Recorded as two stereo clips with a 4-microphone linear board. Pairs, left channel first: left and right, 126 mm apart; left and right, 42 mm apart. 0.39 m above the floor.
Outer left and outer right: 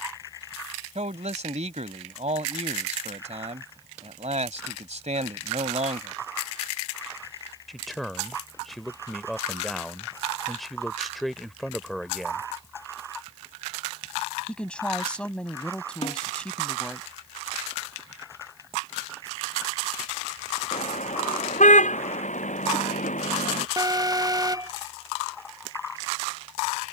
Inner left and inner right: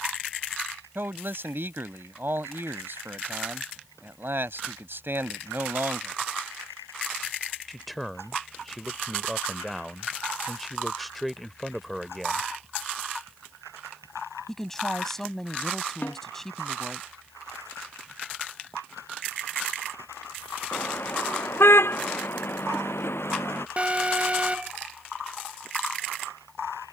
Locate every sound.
0.9 s a man speaking: 65° right (ahead or behind)
7.7 s a man speaking: centre (ahead or behind)
14.5 s a woman speaking: 10° left (ahead or behind)
16.0 s a snare drum: 45° left (ahead or behind)
20.7 s a car horn: 75° left (ahead or behind)
23.8 s an alarm: 35° right (ahead or behind)